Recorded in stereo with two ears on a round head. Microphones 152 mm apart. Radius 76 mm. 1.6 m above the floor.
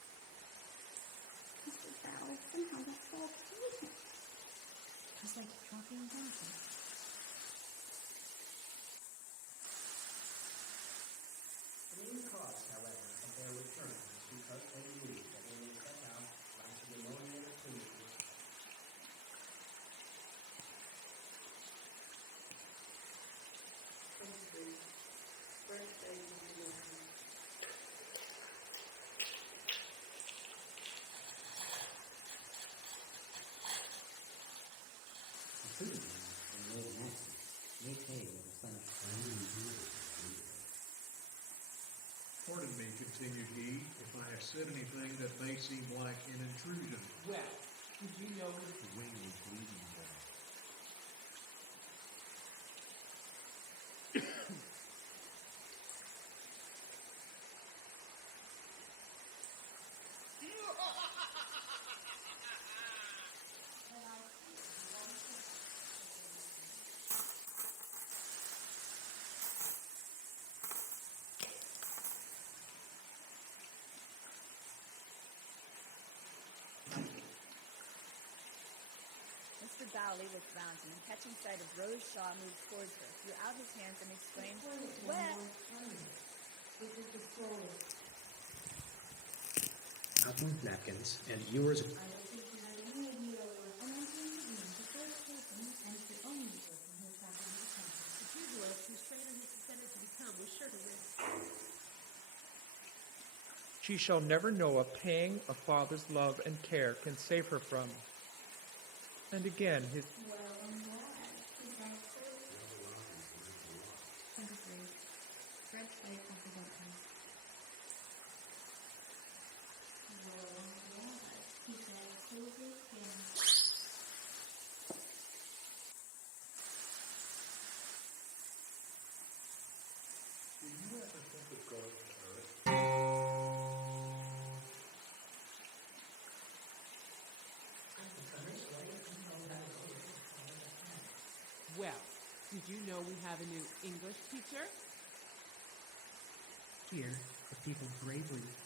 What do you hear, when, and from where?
1.7 s a woman speaking: 45° left (ahead or behind), 0.7 m
5.2 s a woman speaking: 55° right (ahead or behind), 1.8 m
11.9 s a man speaking: 25° left (ahead or behind), 3.5 m
18.2 s a finger snap: 15° right (ahead or behind), 1.3 m
24.2 s a woman speaking: 60° left (ahead or behind), 4.5 m
27.6 s footsteps: 30° left (ahead or behind), 2 m; by 31.0 s centre (ahead or behind), 3 m
31.1 s cutlery clinking: 35° right (ahead or behind), 9 m
35.6 s a man speaking: 40° left (ahead or behind), 2 m
39.0 s a man speaking: 85° right, 8.5 m
42.5 s a man speaking: 65° left (ahead or behind), 2 m
47.2 s a woman speaking: 30° right (ahead or behind), 2.5 m
48.8 s a man speaking: 15° left (ahead or behind), 1.6 m
54.1 s a cough: 50° left (ahead or behind), 0.9 m
60.4 s laughter: 40° right (ahead or behind), 0.9 m
63.9 s a woman speaking: 35° right (ahead or behind), 8.5 m
67.1 s cutlery clinking: 15° right (ahead or behind), 1.1 m
71.4 s a crack: 85° left, 2 m
76.9 s a microwave: 45° right (ahead or behind), 0.5 m
79.6 s a woman speaking: 40° right (ahead or behind), 0.6 m
84.3 s a woman speaking: 40° right (ahead or behind), 6 m
87.8 s tearing paper: 45° left (ahead or behind), 0.6 m
90.2 s a man speaking: 65° left (ahead or behind), 1.2 m
92.0 s a woman speaking: 80° right, 6.5 m
93.8 s a woman speaking: 35° right (ahead or behind), 3 m
98.2 s a woman speaking: 75° right (ahead or behind), 1.9 m
101.2 s a clunk: 40° right (ahead or behind), 0.6 m
103.8 s a woman speaking: 50° right (ahead or behind), 0.5 m
110.2 s a woman speaking: 70° right (ahead or behind), 7 m
112.5 s a man speaking: 70° left (ahead or behind), 3.5 m
114.4 s a woman speaking: 50° left (ahead or behind), 2 m
120.1 s a woman speaking: 85° right, 8 m
123.3 s a siren: 55° right (ahead or behind), 4.5 m
124.9 s tapping: 10° right (ahead or behind), 1.3 m
130.6 s a man speaking: 15° right (ahead or behind), 3.5 m
132.7 s a guitar: 50° right (ahead or behind), 4 m
137.9 s a woman speaking: 75° right (ahead or behind), 6 m
141.7 s a woman speaking: 5° right (ahead or behind), 0.6 m
146.9 s a man speaking: 65° left (ahead or behind), 1.0 m